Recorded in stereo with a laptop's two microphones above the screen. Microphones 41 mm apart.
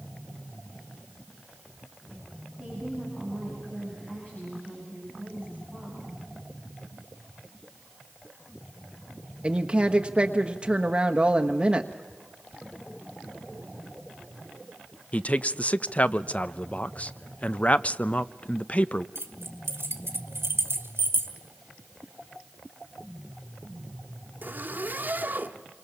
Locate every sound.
2.6 s a woman speaking: 25° left (ahead or behind), 8 m
9.4 s a woman speaking: 25° right (ahead or behind), 1.2 m
15.1 s a man speaking: 35° left (ahead or behind), 0.7 m
19.1 s keys jangling: 80° right, 2 m
24.4 s a zipper: 50° right (ahead or behind), 1.5 m